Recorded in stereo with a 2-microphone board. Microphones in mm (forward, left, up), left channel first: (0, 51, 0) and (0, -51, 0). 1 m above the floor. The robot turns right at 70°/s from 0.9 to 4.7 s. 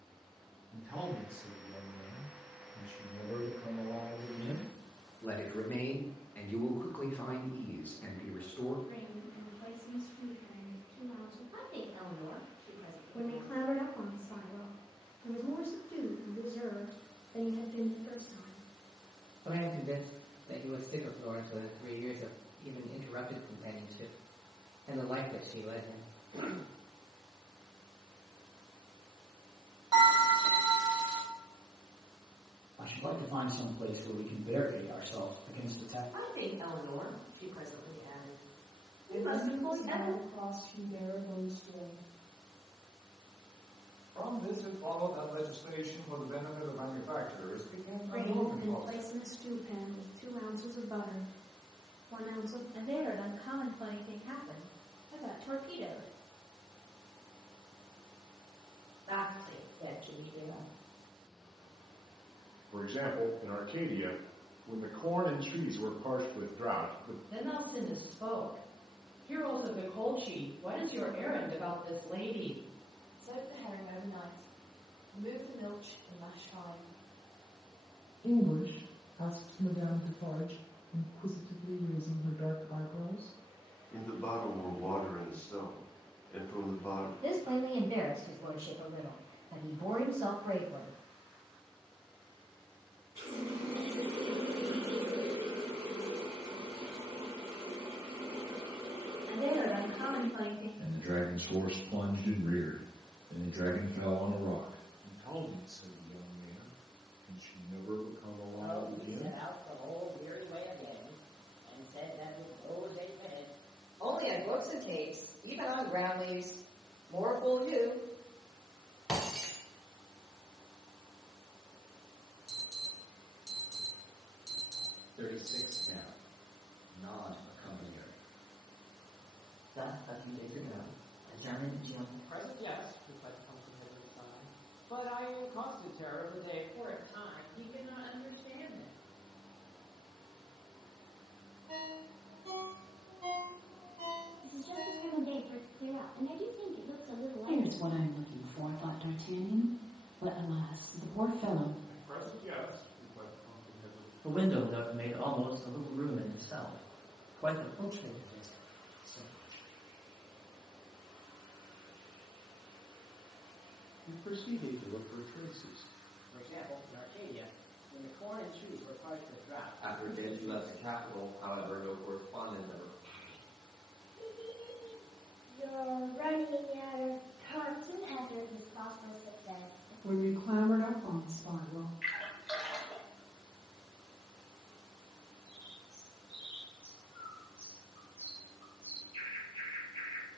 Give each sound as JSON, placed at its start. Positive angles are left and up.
{"t": 0.7, "sound": "a man speaking", "azimuth_deg": -10, "distance_m": 1.7}
{"t": 5.2, "sound": "a man speaking", "side_deg": 15, "distance_m": 0.7}
{"t": 8.9, "sound": "a woman speaking", "side_deg": 45, "distance_m": 0.9}
{"t": 11.5, "sound": "a woman speaking", "side_deg": -55, "distance_m": 1.1}
{"t": 13.1, "sound": "a woman speaking", "side_deg": 20, "distance_m": 0.8}
{"t": 19.4, "sound": "a man speaking", "side_deg": -55, "distance_m": 0.6}
{"t": 26.3, "sound": "a cough", "side_deg": -45, "distance_m": 0.6}
{"t": 29.9, "sound": "a bell", "side_deg": -50, "distance_m": 1.3}
{"t": 32.8, "sound": "a man speaking", "side_deg": -65, "distance_m": 1.4}
{"t": 36.1, "sound": "a woman speaking", "side_deg": -45, "distance_m": 1.7}
{"t": 39.1, "sound": "a woman speaking", "side_deg": -55, "distance_m": 1.4}
{"t": 44.1, "sound": "a man speaking", "side_deg": -40, "distance_m": 1.6}
{"t": 48.1, "sound": "a woman speaking", "side_deg": -30, "distance_m": 0.7}
{"t": 52.7, "sound": "a woman speaking", "side_deg": -55, "distance_m": 0.6}
{"t": 59.1, "sound": "a woman speaking", "side_deg": -65, "distance_m": 1.6}
{"t": 62.7, "sound": "a man speaking", "side_deg": -50, "distance_m": 0.6}
{"t": 67.3, "sound": "a woman speaking", "side_deg": -20, "distance_m": 1.3}
{"t": 73.2, "sound": "a woman speaking", "side_deg": -65, "distance_m": 1.6}
{"t": 78.2, "sound": "a woman speaking", "side_deg": 65, "distance_m": 1.0}
{"t": 83.9, "sound": "a man speaking", "side_deg": 15, "distance_m": 0.9}
{"t": 87.2, "sound": "a woman speaking", "side_deg": -70, "distance_m": 1.4}
{"t": 93.2, "sound": "a running tap", "side_deg": -75, "distance_m": 1.2}
{"t": 99.3, "sound": "a woman speaking", "side_deg": -55, "distance_m": 1.7}
{"t": 100.8, "sound": "a man speaking", "side_deg": -60, "distance_m": 0.8}
{"t": 105.0, "sound": "a man speaking", "side_deg": -35, "distance_m": 0.5}
{"t": 108.6, "sound": "a man speaking", "side_deg": -70, "distance_m": 1.1}
{"t": 114.0, "sound": "a woman speaking", "side_deg": -45, "distance_m": 1.5}
{"t": 119.1, "sound": "breaking glass", "side_deg": 5, "distance_m": 1.0}
{"t": 122.5, "sound": "an alarm", "side_deg": -5, "distance_m": 1.0}
{"t": 125.2, "sound": "a man speaking", "side_deg": -55, "distance_m": 1.2}
{"t": 129.8, "sound": "a man speaking", "side_deg": -45, "distance_m": 1.4}
{"t": 132.1, "sound": "a man speaking", "side_deg": 45, "distance_m": 0.6}
{"t": 136.7, "sound": "a woman speaking", "side_deg": 45, "distance_m": 1.3}
{"t": 141.7, "sound": "a ringtone", "side_deg": -70, "distance_m": 1.0}
{"t": 144.4, "sound": "a woman speaking", "side_deg": -70, "distance_m": 0.8}
{"t": 147.5, "sound": "a woman speaking", "side_deg": -70, "distance_m": 0.8}
{"t": 151.9, "sound": "a man speaking", "side_deg": -25, "distance_m": 0.7}
{"t": 154.2, "sound": "a man speaking", "side_deg": -15, "distance_m": 0.7}
{"t": 157.8, "sound": "a man speaking", "side_deg": -40, "distance_m": 0.8}
{"t": 164.1, "sound": "a man speaking", "side_deg": 50, "distance_m": 0.6}
{"t": 166.3, "sound": "a man speaking", "side_deg": 50, "distance_m": 1.5}
{"t": 169.8, "sound": "a man speaking", "side_deg": -60, "distance_m": 1.3}
{"t": 173.0, "sound": "a child speaking", "side_deg": -5, "distance_m": 1.0}
{"t": 177.8, "sound": "a woman speaking", "side_deg": -45, "distance_m": 0.7}
{"t": 180.0, "sound": "a woman speaking", "side_deg": -65, "distance_m": 0.8}
{"t": 182.0, "sound": "a splash", "side_deg": -5, "distance_m": 0.7}
{"t": 185.5, "sound": "a bird", "side_deg": -75, "distance_m": 1.2}